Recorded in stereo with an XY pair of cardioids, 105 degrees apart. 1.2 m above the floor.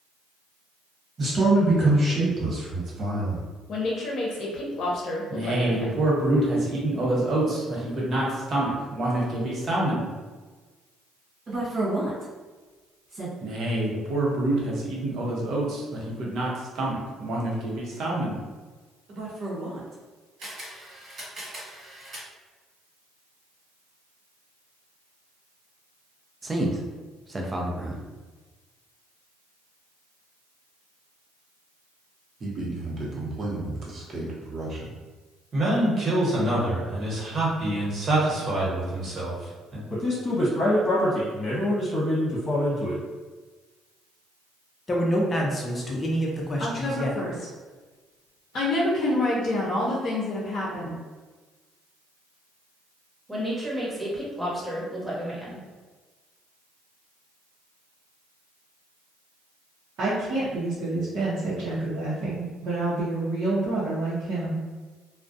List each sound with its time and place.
1.2 s a man speaking: 40° right, 1.3 m
3.7 s a woman speaking: 60° left, 0.7 m
5.3 s a man speaking: 40° right, 1.2 m
11.5 s a woman speaking: 45° right, 1.3 m
13.4 s a man speaking: 60° right, 0.7 m
19.1 s a woman speaking: 50° right, 0.8 m
20.4 s a camera shutter: 35° right, 1.3 m
26.4 s a man speaking: 25° right, 0.5 m
32.4 s a man speaking: 40° right, 0.9 m
35.5 s a man speaking: 40° right, 1.1 m
39.9 s a man speaking: 35° left, 1.2 m
44.9 s a man speaking: 30° left, 0.6 m
46.6 s a woman speaking: 50° left, 0.7 m
53.3 s a woman speaking: 10° right, 1.0 m
60.0 s a woman speaking: 60° right, 0.7 m